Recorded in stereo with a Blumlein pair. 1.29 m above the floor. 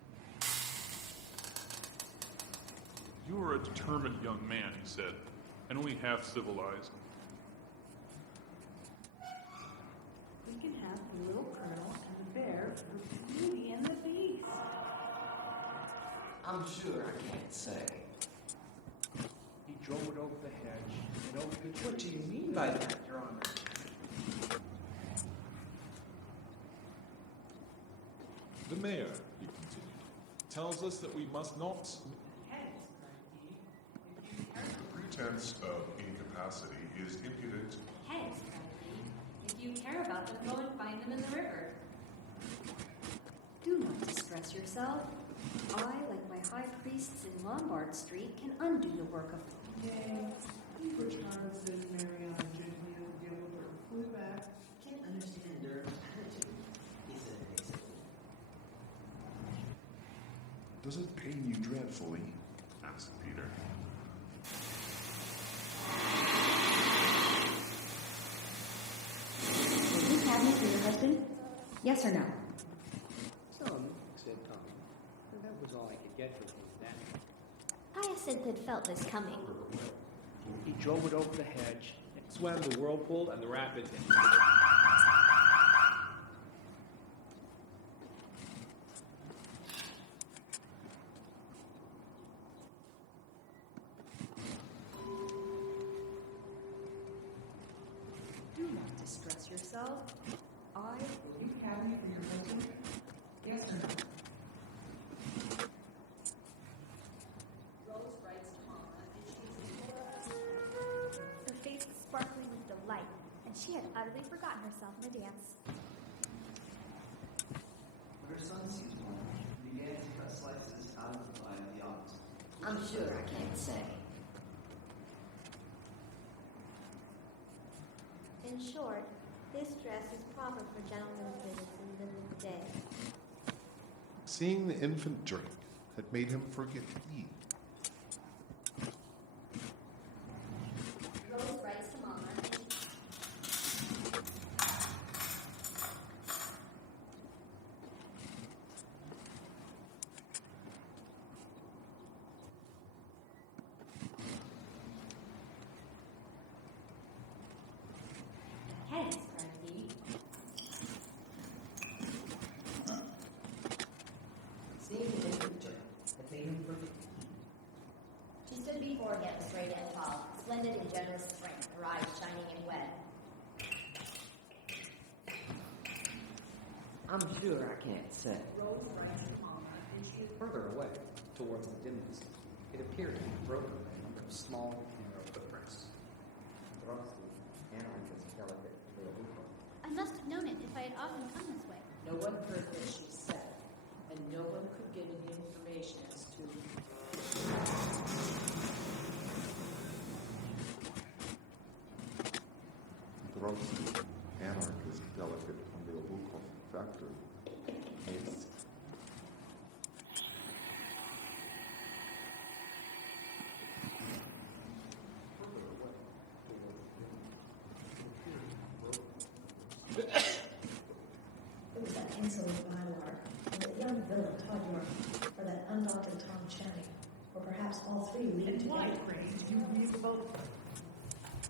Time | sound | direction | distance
0.4 | frying | 35° right | 0.8 m
3.2 | a man speaking | 35° right | 0.6 m
9.2 | a squeak | 35° right | 4.5 m
10.5 | a woman speaking | 60° left | 0.9 m
14.4 | singing | 70° right | 1.2 m
16.4 | a woman speaking | 10° left | 2.5 m
19.7 | a man speaking | 10° left | 1.3 m
21.8 | a woman speaking | 10° right | 1.6 m
23.4 | crushing | 20° left | 0.7 m
28.7 | a man speaking | 5° right | 0.7 m
32.2 | a woman speaking | 45° right | 3 m
34.8 | a man speaking | 20° left | 1.8 m
37.9 | a woman speaking | 5° right | 2.5 m
43.6 | a woman speaking | 15° left | 1.5 m
49.7 | a woman speaking | 25° right | 3 m
54.7 | a man speaking | straight ahead | 2.5 m
60.8 | a man speaking | straight ahead | 1.2 m
64.4 | breathing | 40° right | 4.5 m
69.9 | a woman speaking | 30° left | 0.9 m
73.5 | a man speaking | 55° left | 0.8 m
77.9 | a woman speaking | 5° left | 0.9 m
79.3 | a man speaking | 5° left | 3 m
80.7 | a man speaking | 45° left | 0.7 m
82.3 | a man speaking | 5° left | 0.6 m
84.1 | an alarm | 55° left | 0.9 m
89.6 | a camera shutter | 25° right | 3 m
94.9 | a clink | 45° right | 4 m
98.5 | a woman speaking | 35° right | 1.2 m
101.2 | a woman speaking | 65° right | 1.4 m
107.8 | a woman speaking | straight ahead | 3.5 m
110.0 | a flute | 45° right | 0.9 m
111.5 | a woman speaking | 45° right | 0.8 m
118.2 | a man speaking | 35° right | 4.5 m
122.6 | a woman speaking | 10° right | 2 m
128.4 | a woman speaking | 25° left | 1.4 m
134.3 | a man speaking | 25° right | 0.6 m
141.2 | a woman speaking | 20° right | 4 m
142.7 | cutlery clinking | 15° left | 1.3 m
152.4 | a phone buzzing | 30° left | 1.0 m
158.7 | a woman speaking | 10° right | 2.5 m
160.2 | chewing | 30° right | 1.4 m
164.8 | a man speaking | 5° right | 3.5 m
168.5 | a woman speaking | 35° right | 2 m
173.6 | a pop | 20° right | 4.5 m
177.1 | a woman speaking | 50° right | 0.6 m
178.5 | a woman speaking | 65° right | 1.0 m
180.4 | a man speaking | 30° right | 1.6 m
186.7 | a man speaking | 15° left | 1.8 m
189.8 | a woman speaking | straight ahead | 1.2 m
192.0 | a woman speaking | 10° right | 2.5 m
196.9 | an explosion | 5° left | 4 m
203.2 | a man speaking | 15° right | 1.2 m
207.5 | knocking | 35° left | 1.2 m
210.0 | a blender | 65° right | 0.7 m
215.4 | a man speaking | 60° left | 0.9 m
220.0 | a sneeze | 30° right | 0.7 m
221.7 | a woman speaking | 30° right | 3.5 m
228.5 | a woman speaking | 55° right | 1.1 m
230.3 | running footsteps | 35° right | 4 m